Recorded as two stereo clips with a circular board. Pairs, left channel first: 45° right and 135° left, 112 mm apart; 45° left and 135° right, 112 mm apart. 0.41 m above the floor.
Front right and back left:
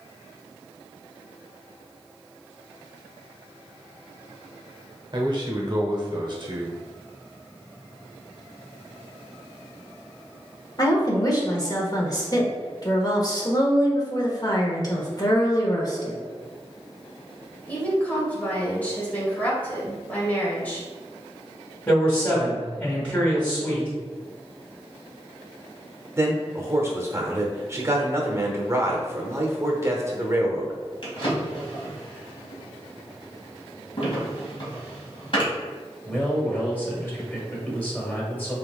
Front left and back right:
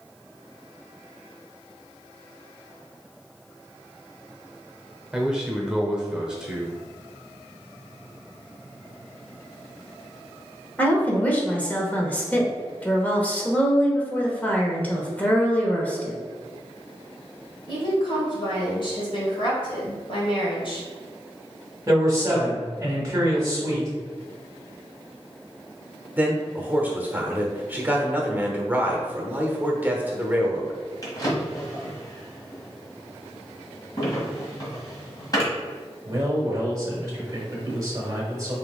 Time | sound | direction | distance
5.1 | a man speaking | 145° left | 1.0 m
10.8 | a woman speaking | 20° right | 1.0 m
17.7 | a woman speaking | 25° left | 1.9 m
21.9 | a man speaking | 110° right | 1.6 m
26.2 | a man speaking | 165° left | 0.9 m
31.0 | a drawer | 10° right | 1.6 m
36.0 | a man speaking | 105° right | 1.3 m